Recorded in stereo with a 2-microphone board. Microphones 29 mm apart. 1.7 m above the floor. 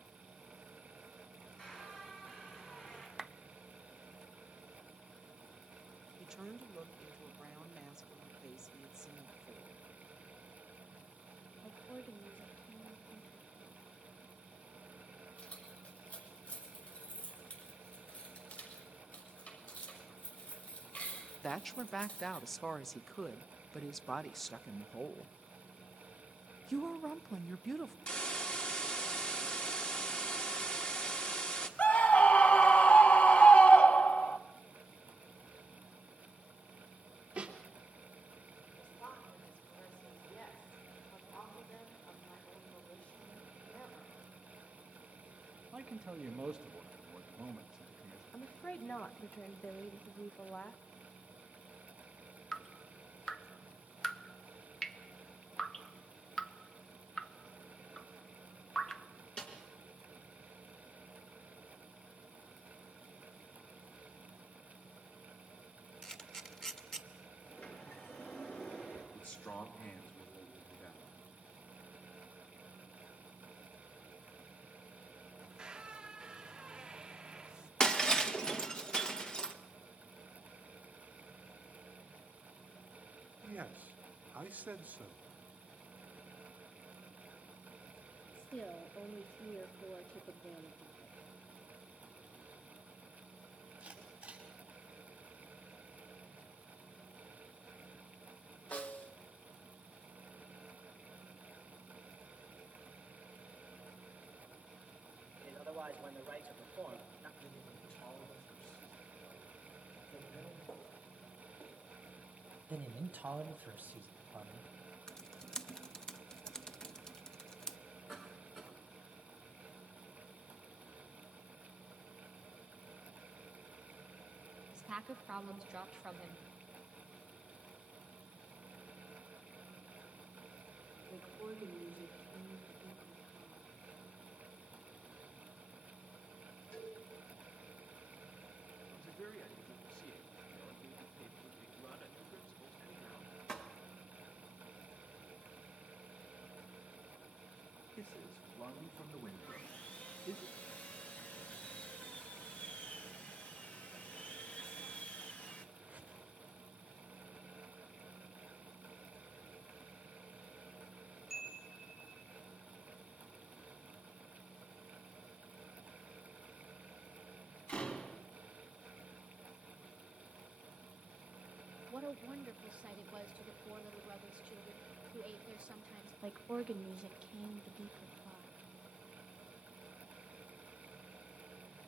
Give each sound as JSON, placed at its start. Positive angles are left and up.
{"t": 1.4, "sound": "a squeak", "side_deg": 35, "distance_m": 6.5}
{"t": 3.2, "sound": "a clap", "side_deg": 0, "distance_m": 0.6}
{"t": 6.2, "sound": "a woman speaking", "side_deg": -20, "distance_m": 1.2}
{"t": 11.6, "sound": "a woman speaking", "side_deg": 70, "distance_m": 1.0}
{"t": 15.4, "sound": "keys jangling", "side_deg": 70, "distance_m": 6.0}
{"t": 21.4, "sound": "a woman speaking", "side_deg": 5, "distance_m": 0.5}
{"t": 28.1, "sound": "a hiss", "side_deg": 50, "distance_m": 1.5}
{"t": 31.8, "sound": "a scream", "side_deg": 55, "distance_m": 1.0}
{"t": 37.4, "sound": "a snare drum", "side_deg": -40, "distance_m": 3.5}
{"t": 38.8, "sound": "a woman speaking", "side_deg": 75, "distance_m": 7.5}
{"t": 45.7, "sound": "a man speaking", "side_deg": -30, "distance_m": 1.3}
{"t": 48.3, "sound": "a woman speaking", "side_deg": 50, "distance_m": 1.1}
{"t": 52.5, "sound": "dripping", "side_deg": 25, "distance_m": 1.0}
{"t": 59.4, "sound": "a snare drum", "side_deg": 40, "distance_m": 3.5}
{"t": 66.0, "sound": "a camera shutter", "side_deg": 20, "distance_m": 1.4}
{"t": 67.5, "sound": "a sliding door", "side_deg": 75, "distance_m": 7.5}
{"t": 69.1, "sound": "a man speaking", "side_deg": 85, "distance_m": 3.0}
{"t": 75.4, "sound": "a squeak", "side_deg": -25, "distance_m": 0.6}
{"t": 77.8, "sound": "breaking glass", "side_deg": 30, "distance_m": 1.3}
{"t": 83.4, "sound": "a man speaking", "side_deg": -65, "distance_m": 0.9}
{"t": 88.3, "sound": "a woman speaking", "side_deg": 45, "distance_m": 0.8}
{"t": 93.8, "sound": "a camera shutter", "side_deg": -40, "distance_m": 5.5}
{"t": 98.7, "sound": "a snare drum", "side_deg": 55, "distance_m": 1.2}
{"t": 105.4, "sound": "a man speaking", "side_deg": -55, "distance_m": 2.5}
{"t": 107.4, "sound": "a man speaking", "side_deg": 85, "distance_m": 9.0}
{"t": 110.7, "sound": "footsteps", "side_deg": 65, "distance_m": 5.0}
{"t": 112.7, "sound": "a man speaking", "side_deg": -75, "distance_m": 1.3}
{"t": 115.1, "sound": "typing on a keyboard", "side_deg": 25, "distance_m": 0.6}
{"t": 118.1, "sound": "a cough", "side_deg": 10, "distance_m": 5.5}
{"t": 124.7, "sound": "a woman speaking", "side_deg": -35, "distance_m": 1.2}
{"t": 131.1, "sound": "a woman speaking", "side_deg": -65, "distance_m": 4.5}
{"t": 136.7, "sound": "a cowbell", "side_deg": 60, "distance_m": 5.0}
{"t": 138.9, "sound": "a man speaking", "side_deg": 40, "distance_m": 2.5}
{"t": 143.5, "sound": "a thud", "side_deg": 35, "distance_m": 1.7}
{"t": 148.0, "sound": "a man speaking", "side_deg": 55, "distance_m": 2.0}
{"t": 149.4, "sound": "sawing", "side_deg": 60, "distance_m": 1.0}
{"t": 155.8, "sound": "a whoosh", "side_deg": -45, "distance_m": 6.0}
{"t": 161.3, "sound": "a chime", "side_deg": -10, "distance_m": 6.0}
{"t": 167.7, "sound": "a door slam", "side_deg": 50, "distance_m": 3.0}
{"t": 171.9, "sound": "a woman speaking", "side_deg": -45, "distance_m": 0.8}
{"t": 176.2, "sound": "a woman speaking", "side_deg": -40, "distance_m": 0.7}